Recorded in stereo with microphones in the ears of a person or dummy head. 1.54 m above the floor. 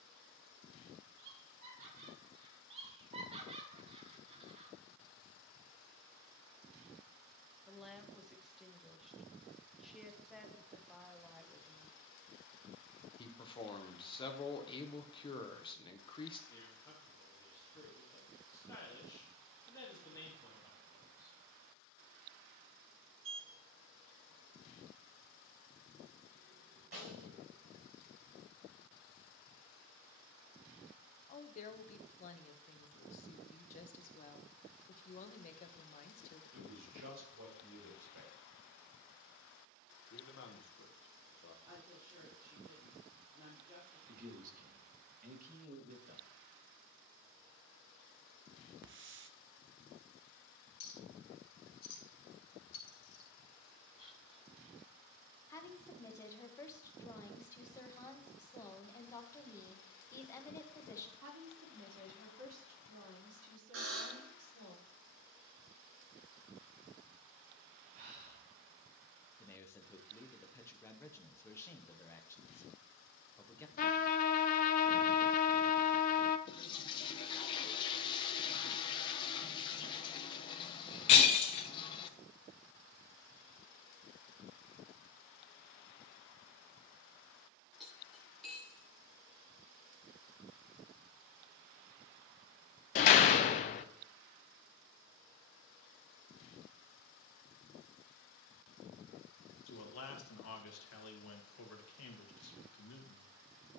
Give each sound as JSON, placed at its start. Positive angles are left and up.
{"t": 1.2, "sound": "laughter", "side_deg": -70, "distance_m": 2.0}
{"t": 2.7, "sound": "laughter", "side_deg": -35, "distance_m": 1.4}
{"t": 7.7, "sound": "a woman speaking", "side_deg": 0, "distance_m": 1.2}
{"t": 13.2, "sound": "a man speaking", "side_deg": 25, "distance_m": 0.8}
{"t": 16.5, "sound": "a man speaking", "side_deg": 15, "distance_m": 2.5}
{"t": 23.2, "sound": "a sliding door", "side_deg": -30, "distance_m": 0.6}
{"t": 26.9, "sound": "a snare drum", "side_deg": -50, "distance_m": 4.5}
{"t": 31.3, "sound": "a woman speaking", "side_deg": 40, "distance_m": 0.9}
{"t": 36.5, "sound": "a man speaking", "side_deg": -80, "distance_m": 5.0}
{"t": 40.1, "sound": "a man speaking", "side_deg": 65, "distance_m": 1.4}
{"t": 41.6, "sound": "a woman speaking", "side_deg": -25, "distance_m": 4.0}
{"t": 44.1, "sound": "a man speaking", "side_deg": -50, "distance_m": 1.7}
{"t": 48.8, "sound": "a hiss", "side_deg": -60, "distance_m": 0.5}
{"t": 50.8, "sound": "a clink", "side_deg": 65, "distance_m": 3.0}
{"t": 54.0, "sound": "whispering", "side_deg": 25, "distance_m": 1.6}
{"t": 55.5, "sound": "a woman speaking", "side_deg": 15, "distance_m": 1.3}
{"t": 61.2, "sound": "a woman speaking", "side_deg": -75, "distance_m": 4.0}
{"t": 63.7, "sound": "a buzzer", "side_deg": -75, "distance_m": 4.5}
{"t": 67.9, "sound": "breathing", "side_deg": -40, "distance_m": 0.9}
{"t": 69.4, "sound": "a man speaking", "side_deg": 10, "distance_m": 0.7}
{"t": 73.8, "sound": "a trumpet", "side_deg": 45, "distance_m": 0.8}
{"t": 76.5, "sound": "a toilet flushing", "side_deg": 25, "distance_m": 0.7}
{"t": 81.1, "sound": "breaking glass", "side_deg": 35, "distance_m": 0.8}
{"t": 87.8, "sound": "cutlery clinking", "side_deg": 0, "distance_m": 1.5}
{"t": 93.0, "sound": "a door slam", "side_deg": 35, "distance_m": 0.5}
{"t": 99.7, "sound": "a man speaking", "side_deg": 75, "distance_m": 1.6}